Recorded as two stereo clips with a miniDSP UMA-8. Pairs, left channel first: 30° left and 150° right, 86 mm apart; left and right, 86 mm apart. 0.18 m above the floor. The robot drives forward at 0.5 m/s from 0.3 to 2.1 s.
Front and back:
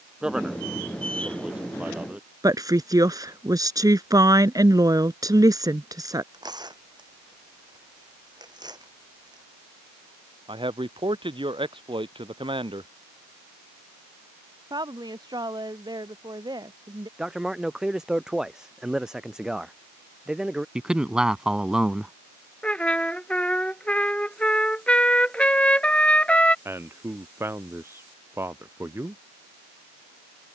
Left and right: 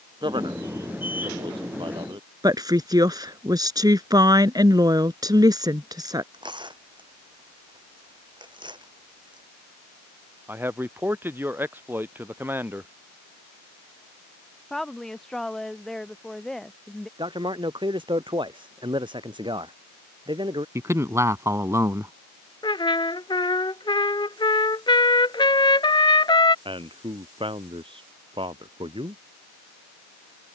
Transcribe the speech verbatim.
But Frithiof was too fine and loyal to listen to such. I have reported your exploit to the commander. Probably Estrella is there before this, isn't it? Doctor Martineau cleared his throat twice and lit a second cigar. They then agreed. You couldn't laugh all alone. And who found this father for you?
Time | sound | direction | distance
0.2 | a man speaking | 70° right | ?
2.4 | a woman speaking | 120° right | ?
6.3 | tearing paper | 115° right | ?
10.5 | a man speaking | 155° right | ?
14.7 | a woman speaking | 175° left | ?
17.2 | a man speaking | 65° right | ?
20.8 | a man speaking | 75° right | ?
22.6 | a trumpet | 105° left | ?
26.6 | a man speaking | 90° right | ?